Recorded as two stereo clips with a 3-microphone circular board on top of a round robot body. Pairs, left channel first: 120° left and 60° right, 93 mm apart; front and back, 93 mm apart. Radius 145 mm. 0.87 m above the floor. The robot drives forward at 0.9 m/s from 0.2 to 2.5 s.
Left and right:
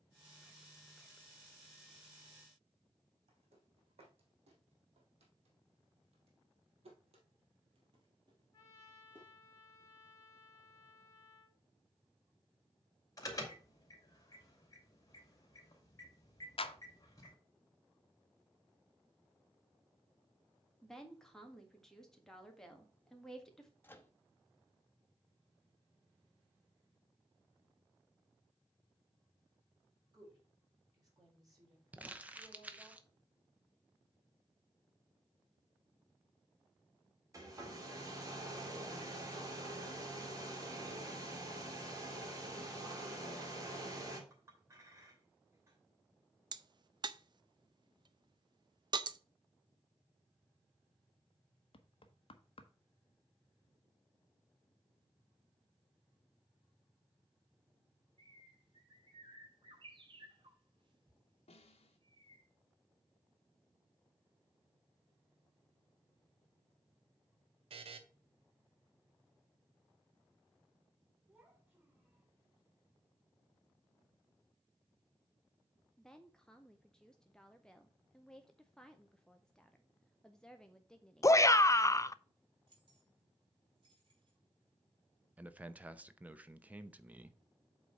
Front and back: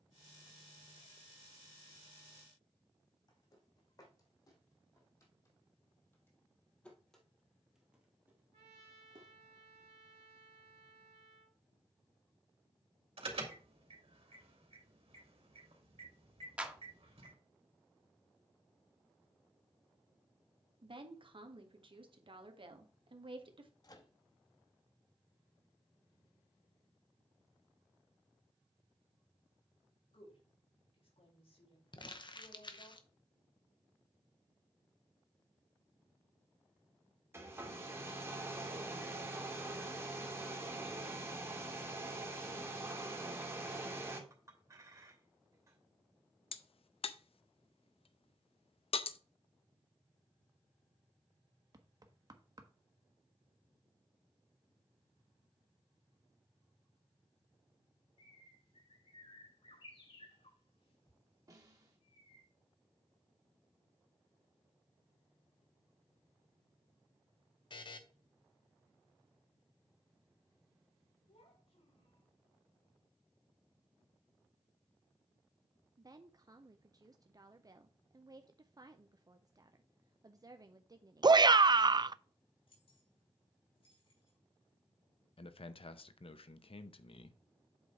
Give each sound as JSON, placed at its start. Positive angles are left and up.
{"t": 3.3, "sound": "footsteps", "azimuth_deg": -45, "distance_m": 3.5}
{"t": 8.5, "sound": "a trumpet", "azimuth_deg": 180, "distance_m": 2.5}
{"t": 13.2, "sound": "an alarm", "azimuth_deg": 175, "distance_m": 2.5}
{"t": 16.6, "sound": "a clap", "azimuth_deg": 105, "distance_m": 1.0}
{"t": 20.8, "sound": "a woman speaking", "azimuth_deg": -155, "distance_m": 1.9}
{"t": 23.8, "sound": "a microwave", "azimuth_deg": 50, "distance_m": 1.0}
{"t": 30.1, "sound": "a woman speaking", "azimuth_deg": -10, "distance_m": 4.5}
{"t": 31.9, "sound": "crumpling", "azimuth_deg": 10, "distance_m": 1.2}
{"t": 37.3, "sound": "a hair dryer", "azimuth_deg": -115, "distance_m": 2.5}
{"t": 44.3, "sound": "a clink", "azimuth_deg": -120, "distance_m": 2.5}
{"t": 46.5, "sound": "a crack", "azimuth_deg": -15, "distance_m": 0.7}
{"t": 51.7, "sound": "knocking", "azimuth_deg": 130, "distance_m": 1.2}
{"t": 58.2, "sound": "a bird", "azimuth_deg": -25, "distance_m": 3.0}
{"t": 61.5, "sound": "a snare drum", "azimuth_deg": 125, "distance_m": 1.2}
{"t": 67.7, "sound": "a buzzer", "azimuth_deg": -35, "distance_m": 0.7}
{"t": 71.3, "sound": "a child speaking", "azimuth_deg": 15, "distance_m": 3.5}
{"t": 76.0, "sound": "a woman speaking", "azimuth_deg": -160, "distance_m": 0.8}
{"t": 81.2, "sound": "a shout", "azimuth_deg": 165, "distance_m": 0.5}
{"t": 82.7, "sound": "keys jangling", "azimuth_deg": -25, "distance_m": 5.0}
{"t": 85.4, "sound": "a man speaking", "azimuth_deg": 15, "distance_m": 0.8}